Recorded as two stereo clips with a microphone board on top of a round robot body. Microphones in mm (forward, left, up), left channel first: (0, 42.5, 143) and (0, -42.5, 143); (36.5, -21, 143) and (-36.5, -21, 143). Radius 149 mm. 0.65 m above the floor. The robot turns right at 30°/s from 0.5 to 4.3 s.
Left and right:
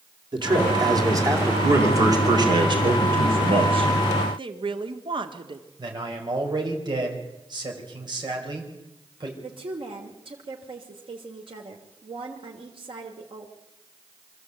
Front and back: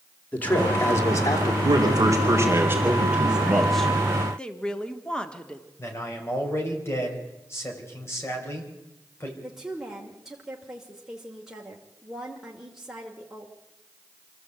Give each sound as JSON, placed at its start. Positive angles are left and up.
{"t": 0.3, "sound": "a man speaking", "azimuth_deg": -65, "distance_m": 3.0}
{"t": 1.6, "sound": "a man speaking", "azimuth_deg": -150, "distance_m": 4.0}
{"t": 4.4, "sound": "a woman speaking", "azimuth_deg": -75, "distance_m": 1.8}
{"t": 5.8, "sound": "a man speaking", "azimuth_deg": -55, "distance_m": 4.0}
{"t": 9.4, "sound": "a woman speaking", "azimuth_deg": -95, "distance_m": 2.5}